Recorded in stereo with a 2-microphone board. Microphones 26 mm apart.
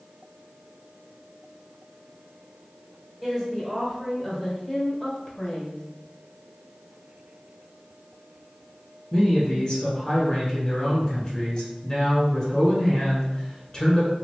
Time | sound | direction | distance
3.2 | a woman speaking | 20° right (ahead or behind) | 1.2 m
9.1 | a man speaking | 30° left (ahead or behind) | 1.3 m